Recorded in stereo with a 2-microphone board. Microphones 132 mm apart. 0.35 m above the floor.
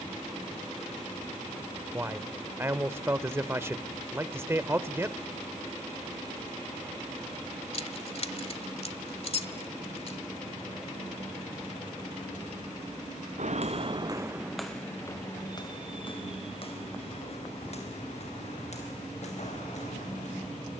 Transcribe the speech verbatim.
Why, I almost felt as if I should like to stay altogether.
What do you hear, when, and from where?
1.9 s a man speaking: 20° right (ahead or behind), 0.9 m
7.7 s keys jangling: 50° left (ahead or behind), 1.3 m
13.4 s footsteps: 60° right (ahead or behind), 2 m; by 20.7 s 60° left (ahead or behind), 10.5 m